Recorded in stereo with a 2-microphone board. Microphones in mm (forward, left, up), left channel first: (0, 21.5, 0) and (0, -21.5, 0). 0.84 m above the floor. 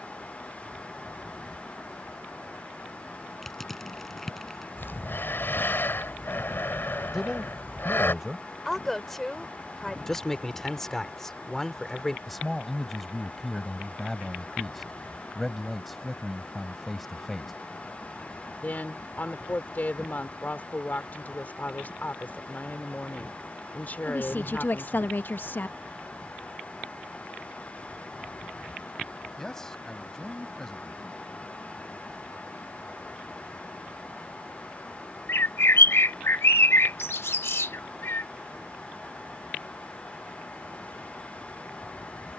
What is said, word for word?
Dinner? I'll over. I'll go too. I... Just make me ten skies, one for every... The small images reappeared and their babble increased, red lights flickering from face to face. Then, on the fourth day of the month, Roscoe walked into his father's office at nine in the morning. And I beseech you to accelerate your step. Yes, I will join you presently.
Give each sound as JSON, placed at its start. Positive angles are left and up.
{"t": 3.4, "sound": "crushing", "side_deg": 5}
{"t": 4.8, "sound": "breathing", "side_deg": 55}
{"t": 7.1, "sound": "a man speaking", "side_deg": -5}
{"t": 8.7, "sound": "a woman speaking", "side_deg": 5}
{"t": 10.1, "sound": "a man speaking", "side_deg": 10}
{"t": 12.3, "sound": "a man speaking", "side_deg": 0}
{"t": 18.6, "sound": "a woman speaking", "side_deg": 40}
{"t": 24.1, "sound": "a woman speaking", "side_deg": 50}
{"t": 29.4, "sound": "a man speaking", "side_deg": 10}
{"t": 35.3, "sound": "a bird", "side_deg": 70}